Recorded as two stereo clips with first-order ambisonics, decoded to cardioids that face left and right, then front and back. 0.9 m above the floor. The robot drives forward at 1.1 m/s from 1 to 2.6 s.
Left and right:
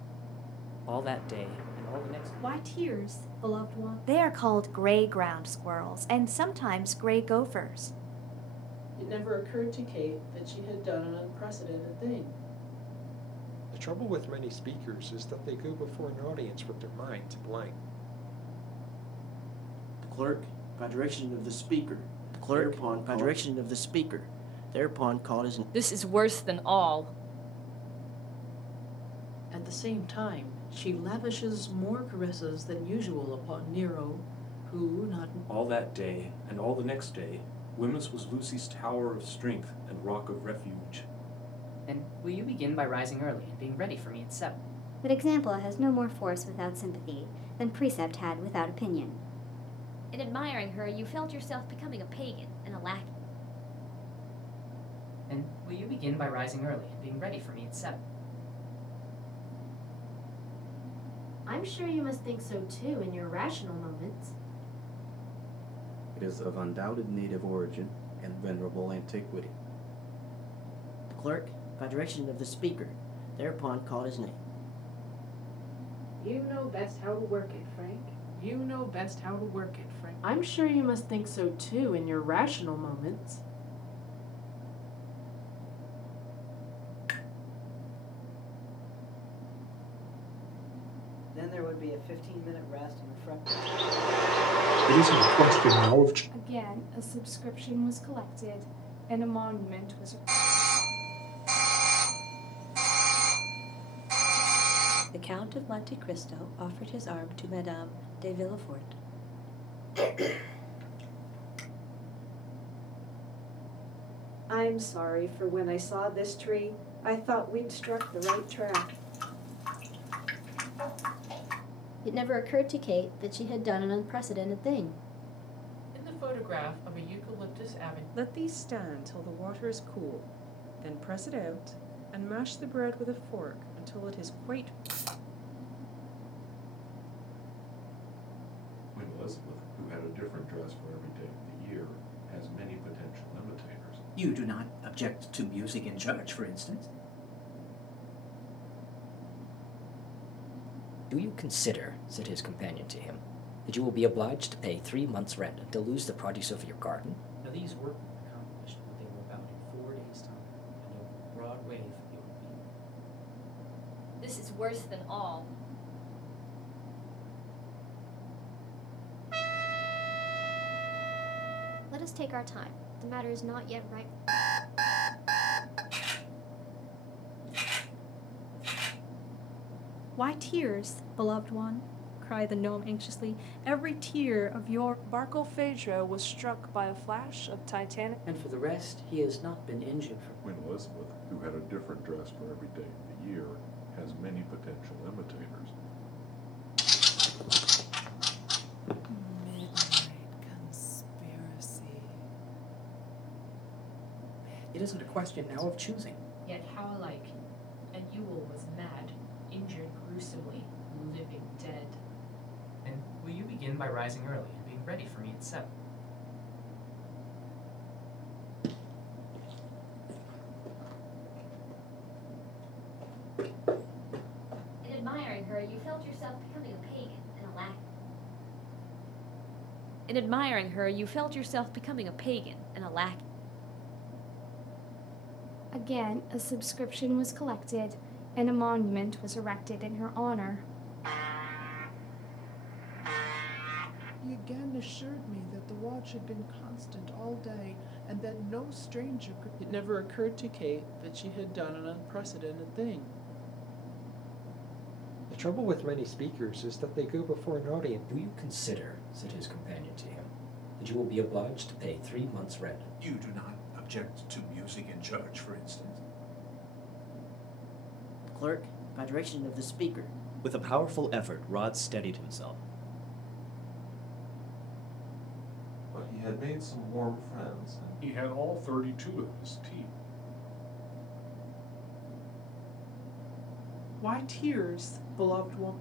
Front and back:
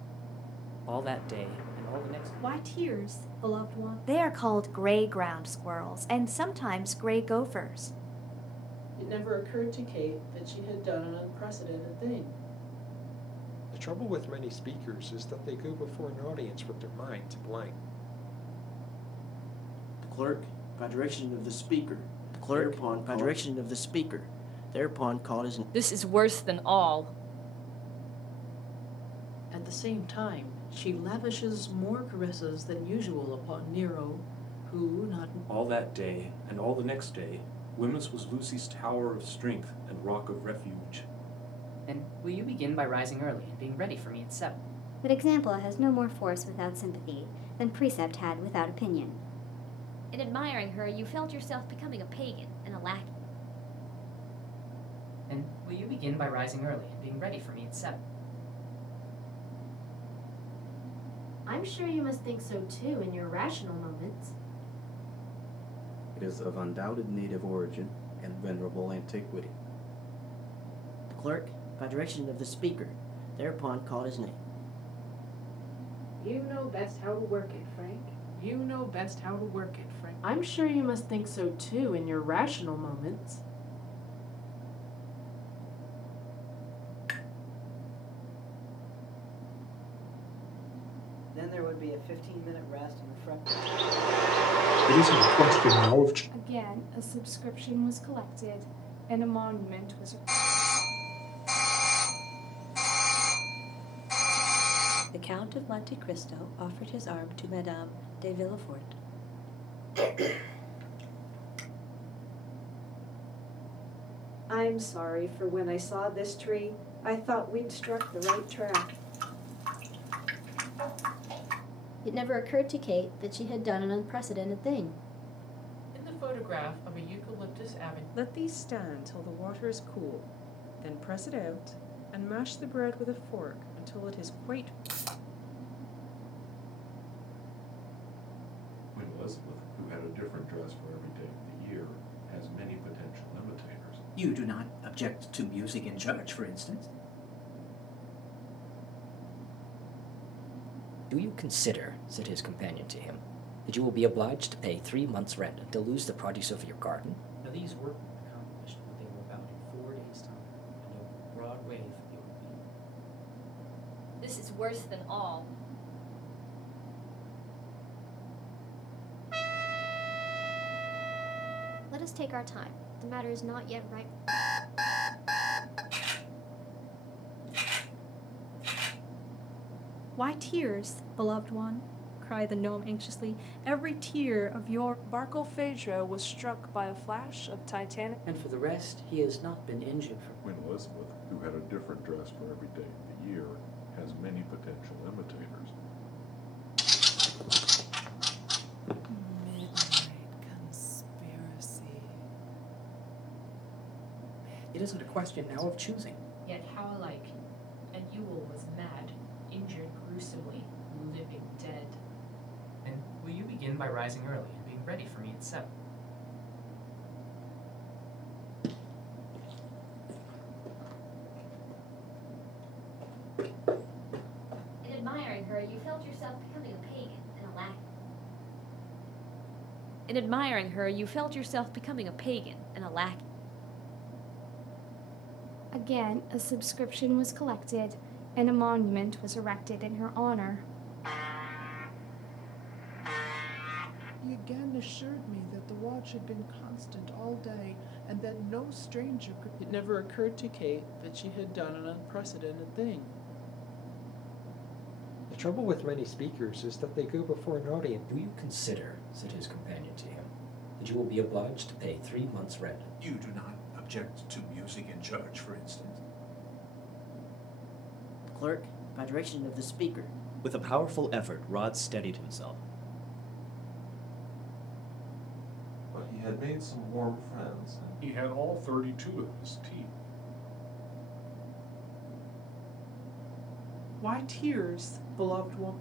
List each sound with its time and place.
0.9 s a man speaking: 65° left, 0.5 m; by 2.3 s 170° left, 1.4 m
2.4 s a woman speaking: 155° right, 2 m
4.1 s a woman speaking: 95° right, 0.7 m
9.0 s a woman speaking: 160° left, 4 m
13.7 s a man speaking: 65° right, 0.9 m
20.0 s a man speaking: 35° right, 1.2 m
22.3 s a man speaking: 70° right, 0.6 m
25.7 s a woman speaking: 145° right, 0.5 m
29.5 s a woman speaking: 25° left, 1.3 m
35.5 s a man speaking: 155° left, 2.5 m
41.9 s a man speaking: 150° left, 2 m
45.0 s a woman speaking: 20° left, 1.0 m
50.1 s a woman speaking: 165° left, 0.9 m
55.3 s a man speaking: 170° right, 4.5 m
61.5 s a woman speaking: 175° left, 7 m
66.2 s a man speaking: 80° right, 0.9 m
71.1 s a man speaking: 135° left, 0.7 m
76.2 s a woman speaking: 145° right, 3.5 m
78.4 s a woman speaking: 155° right, 2 m
80.2 s a woman speaking: 55° left, 1.3 m
87.1 s tapping: 75° left, 0.9 m
91.3 s a man speaking: 165° left, 3 m
93.5 s a bird: 160° right, 2 m
94.9 s a man speaking: 70° right, 1.9 m
96.3 s a woman speaking: 165° right, 2.0 m
100.3 s a doorbell: 90° right, 2.5 m
105.1 s a woman speaking: 20° left, 1.2 m
110.0 s throat clearing: 170° left, 4.5 m
114.5 s a woman speaking: 110° right, 2.5 m
117.8 s a running tap: 170° left, 1.9 m
122.0 s a woman speaking: 65° left, 0.7 m
125.9 s a woman speaking: 130° right, 3.5 m
128.2 s a woman speaking: 40° right, 0.9 m
134.8 s a pop: 135° right, 3.5 m
138.9 s a man speaking: 170° right, 6.5 m
144.2 s a man speaking: 30° left, 1.3 m
151.1 s a man speaking: 150° left, 0.9 m
157.4 s a man speaking: 140° right, 2.5 m
164.2 s a woman speaking: straight behind, 3 m
169.3 s a trumpet: 135° right, 1.1 m
171.9 s a woman speaking: 130° right, 1.0 m
174.3 s an alarm clock: 95° right, 1.3 m
175.9 s a camera shutter: 165° right, 7 m
180.2 s a woman speaking: 105° left, 0.5 m
185.1 s a woman speaking: 75° right, 0.6 m
188.3 s a man speaking: 170° left, 1.9 m
190.4 s a man speaking: 25° right, 0.8 m
196.8 s a bird: 90° left, 0.9 m
199.1 s whispering: 135° left, 0.6 m
204.7 s a man speaking: 145° right, 1.8 m
206.4 s a woman speaking: 165° right, 3.5 m
212.8 s a man speaking: 145° left, 3 m
218.6 s footsteps: 120° right, 1.2 m; by 224.6 s 155° right, 5.5 m
224.8 s a woman speaking: 160° right, 4 m
230.1 s a woman speaking: 125° right, 0.6 m
235.7 s a woman speaking: 175° right, 0.9 m
241.0 s a buzzer: 95° right, 2.5 m
244.2 s a woman speaking: 175° right, 0.9 m
249.6 s a woman speaking: 25° right, 0.8 m
255.3 s a man speaking: 40° right, 0.7 m
258.1 s a man speaking: 165° right, 3.5 m
263.0 s a man speaking: 125° right, 2.5 m
268.3 s a man speaking: 40° left, 1.2 m
270.4 s a man speaking: 125° right, 0.7 m
275.9 s a man speaking: 175° right, 5.5 m
278.0 s a man speaking: 160° left, 3.5 m
284.0 s a woman speaking: 130° left, 1.8 m